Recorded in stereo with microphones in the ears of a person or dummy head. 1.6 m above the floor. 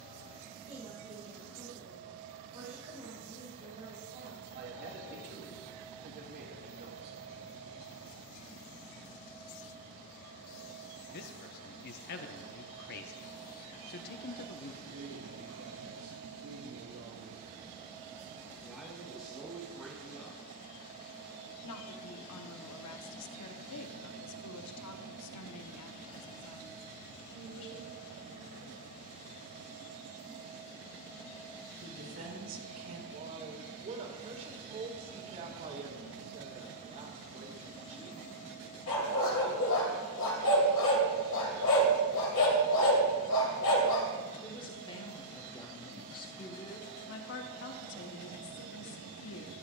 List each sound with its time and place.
0.6 s a woman speaking: 25° right (ahead or behind), 2 m
4.5 s a man speaking: 55° right (ahead or behind), 2 m
11.1 s a man speaking: 45° left (ahead or behind), 0.6 m
14.8 s a man speaking: 75° right (ahead or behind), 4.5 m
18.6 s a man speaking: 10° left (ahead or behind), 3.5 m
21.6 s a woman speaking: 80° left, 0.9 m
27.3 s a woman speaking: 55° left (ahead or behind), 3 m
31.8 s a woman speaking: 80° right, 3.5 m
33.1 s a man speaking: 40° right (ahead or behind), 2.0 m
38.9 s a dog barking: 65° left (ahead or behind), 2.5 m
44.4 s a woman speaking: 25° left (ahead or behind), 1.3 m
47.1 s a woman speaking: 60° left (ahead or behind), 1.2 m